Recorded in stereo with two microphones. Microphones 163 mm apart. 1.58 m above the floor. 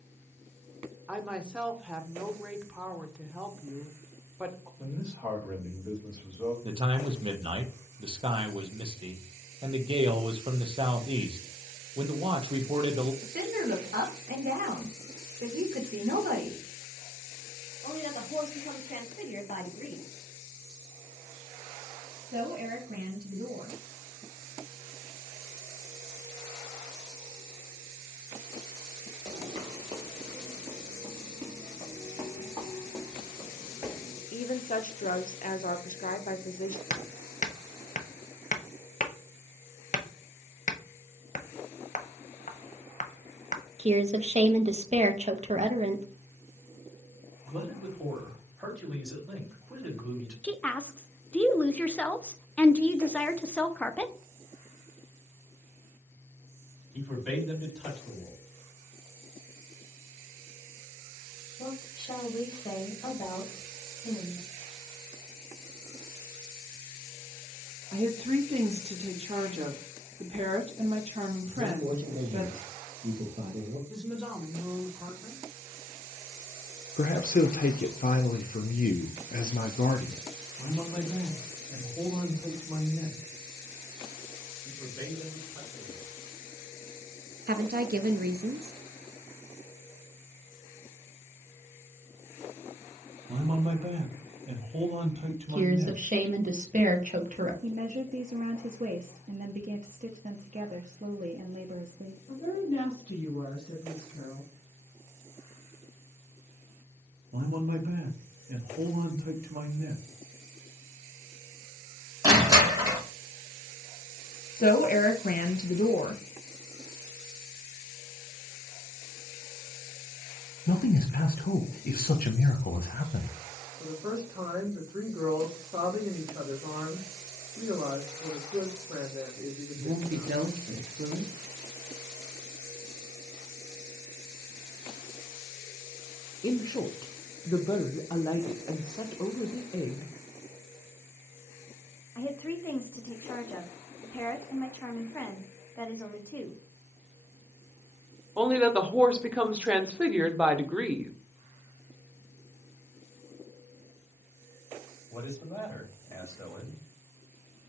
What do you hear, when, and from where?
1.1 s a woman speaking: 5° right (ahead or behind), 0.8 m
4.8 s a man speaking: 10° left (ahead or behind), 2.5 m
6.6 s a man speaking: 35° right (ahead or behind), 0.9 m
13.2 s a woman speaking: 70° right (ahead or behind), 1.5 m
17.8 s a woman speaking: 50° left (ahead or behind), 1.3 m
22.3 s a woman speaking: 80° right, 2.0 m
29.2 s footsteps: 30° right (ahead or behind), 1.8 m; by 34.2 s 10° right (ahead or behind), 3 m
34.3 s a woman speaking: 55° left (ahead or behind), 0.5 m
36.9 s hammering: 55° left (ahead or behind), 0.6 m
43.8 s a woman speaking: 45° right (ahead or behind), 0.8 m
47.5 s a man speaking: centre (ahead or behind), 3 m
50.4 s a woman speaking: 10° left (ahead or behind), 0.6 m
56.9 s a man speaking: 5° left (ahead or behind), 3.5 m
61.6 s a woman speaking: 30° left (ahead or behind), 2 m
67.9 s a woman speaking: 40° right (ahead or behind), 1.5 m
71.5 s a man speaking: 45° right (ahead or behind), 1.1 m
73.9 s a woman speaking: centre (ahead or behind), 2 m
77.0 s a man speaking: 60° left (ahead or behind), 0.5 m
80.6 s a man speaking: 10° left (ahead or behind), 2 m
84.7 s a man speaking: 10° left (ahead or behind), 2.5 m
87.5 s a woman speaking: 80° right, 0.5 m
93.3 s a man speaking: 45° right (ahead or behind), 1.0 m
95.5 s a woman speaking: 55° right (ahead or behind), 1.1 m
97.6 s a woman speaking: 55° right (ahead or behind), 0.7 m
102.3 s a woman speaking: 40° left (ahead or behind), 1.8 m
107.3 s a man speaking: 75° right (ahead or behind), 0.9 m
112.2 s crushing: 25° right (ahead or behind), 1.9 m
114.6 s a woman speaking: 65° left (ahead or behind), 0.6 m
120.7 s a man speaking: 75° left (ahead or behind), 0.6 m
123.8 s a woman speaking: 25° right (ahead or behind), 1.7 m
129.8 s a woman speaking: 85° right, 0.8 m
136.4 s a woman speaking: 25° left (ahead or behind), 0.5 m
142.2 s a woman speaking: 15° left (ahead or behind), 1.0 m
148.4 s a woman speaking: 10° right (ahead or behind), 0.7 m
155.1 s a man speaking: 20° left (ahead or behind), 3 m